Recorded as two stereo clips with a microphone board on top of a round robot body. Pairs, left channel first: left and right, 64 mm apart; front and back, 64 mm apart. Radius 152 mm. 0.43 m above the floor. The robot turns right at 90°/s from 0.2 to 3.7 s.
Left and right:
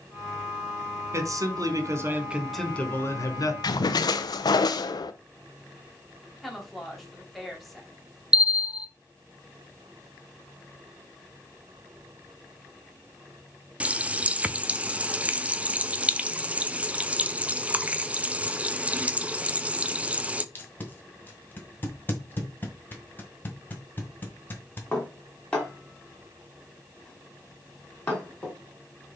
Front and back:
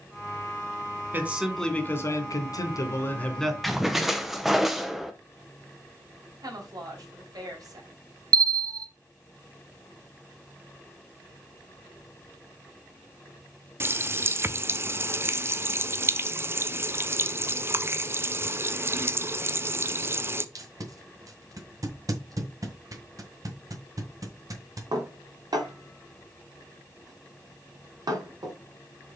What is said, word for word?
It's simply because I am contemptible and have nothing. Camouflage for the fair's sake.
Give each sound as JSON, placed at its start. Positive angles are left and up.
{"t": 1.1, "sound": "a man speaking", "azimuth_deg": -125, "distance_m": 2.5}
{"t": 3.6, "sound": "a splash", "azimuth_deg": 85, "distance_m": 0.6}
{"t": 6.4, "sound": "a woman speaking", "azimuth_deg": 180, "distance_m": 3.5}
{"t": 8.3, "sound": "a bell", "azimuth_deg": -165, "distance_m": 0.7}
{"t": 13.8, "sound": "a running tap", "azimuth_deg": -150, "distance_m": 0.9}
{"t": 20.6, "sound": "tape being pulled", "azimuth_deg": 150, "distance_m": 2.0}
{"t": 24.9, "sound": "dishes clattering", "azimuth_deg": 165, "distance_m": 3.5}